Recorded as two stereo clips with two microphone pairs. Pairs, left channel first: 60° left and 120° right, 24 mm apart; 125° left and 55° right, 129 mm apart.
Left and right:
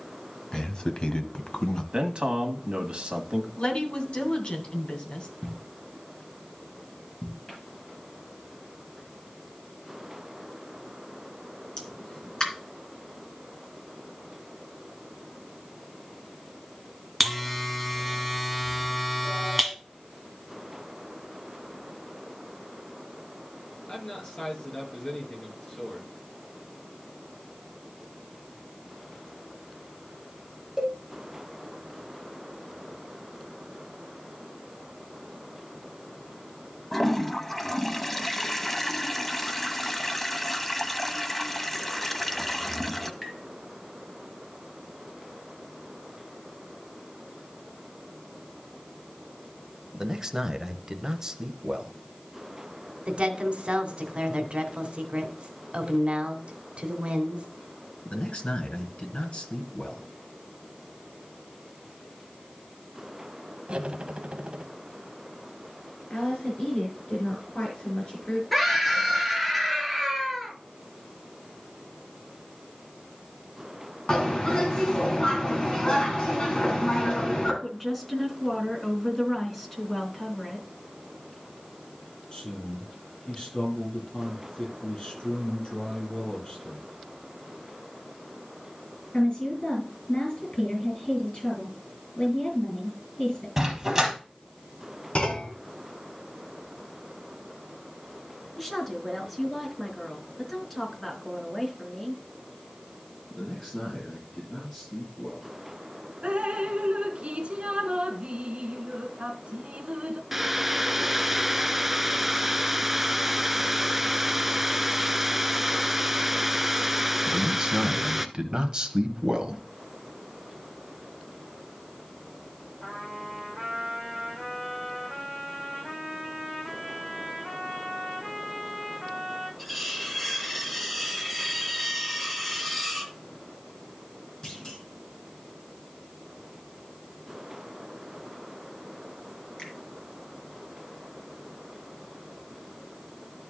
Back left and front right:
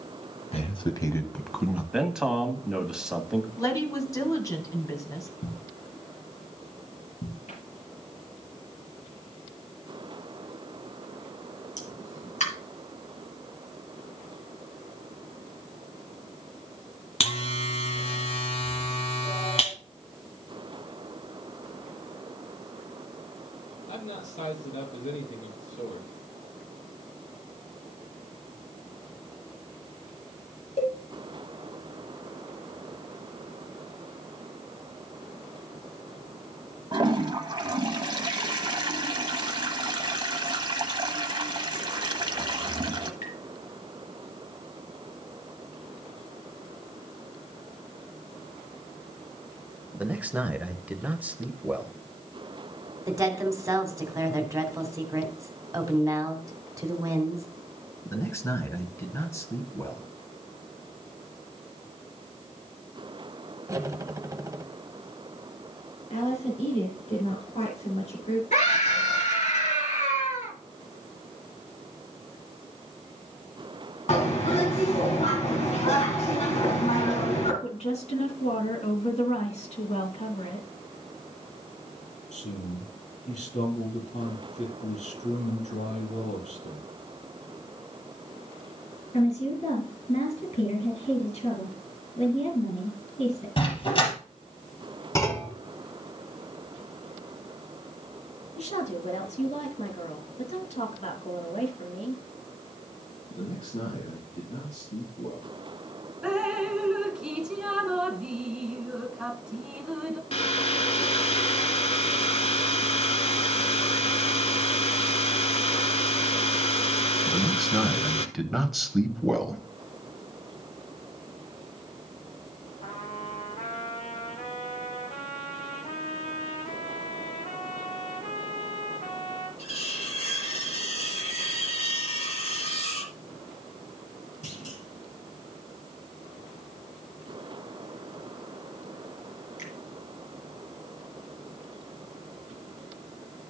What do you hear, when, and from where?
0.5 s a man speaking: 110° left, 1.6 m; by 1.8 s 20° left, 1.7 m
1.9 s a man speaking: 135° right, 2.0 m
3.6 s a woman speaking: 65° left, 2.5 m
5.4 s a thud: 140° left, 3.5 m
7.5 s a cupboard door: 130° left, 5.5 m
11.8 s a pop: 120° left, 3 m
17.2 s a buzzer: 150° left, 1.4 m
23.9 s a man speaking: 120° left, 4.5 m
30.8 s a cowbell: 160° left, 4 m
36.9 s a toilet flushing: 10° right, 1.0 m
43.2 s tapping: 145° left, 3.5 m
49.9 s a man speaking: 110° right, 0.9 m
53.1 s a woman speaking: 110° right, 2.5 m
58.0 s a man speaking: 60° left, 2.5 m
63.7 s cutlery clinking: 110° right, 0.9 m
66.1 s a woman speaking: 100° left, 3.5 m
68.5 s a scream: 150° left, 4 m
74.1 s a bird: 110° left, 3 m
77.6 s a woman speaking: 145° left, 3.5 m
82.3 s a man speaking: 115° left, 7.5 m
89.1 s a woman speaking: 105° left, 5 m
93.6 s a dog barking: 170° left, 3 m
95.2 s a clunk: 65° left, 2.5 m
98.6 s a woman speaking: 140° left, 4 m
103.3 s a man speaking: 125° left, 5.5 m
106.2 s dripping: 135° right, 1.3 m
110.3 s a hair dryer: 165° left, 0.6 m
117.3 s a man speaking: 140° right, 1.5 m
122.8 s a trumpet: 145° left, 5 m
129.6 s cutlery clinking: 145° left, 1.6 m
134.4 s a clunk: 115° left, 4 m
139.6 s a finger snap: 120° left, 3.5 m